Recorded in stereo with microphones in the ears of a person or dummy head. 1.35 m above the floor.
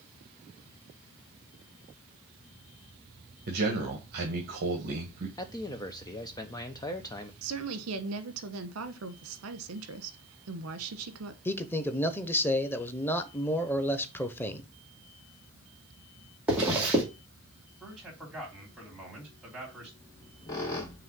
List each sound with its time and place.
3.5 s a man speaking: 50° right (ahead or behind), 1.4 m
5.4 s a man speaking: 20° left (ahead or behind), 0.8 m
7.4 s a woman speaking: 75° right (ahead or behind), 1.1 m
11.4 s a man speaking: 10° left (ahead or behind), 0.7 m
16.5 s a zipper: 10° right (ahead or behind), 2 m
17.8 s a man speaking: 5° right (ahead or behind), 3 m
20.0 s a squeak: 15° left (ahead or behind), 0.6 m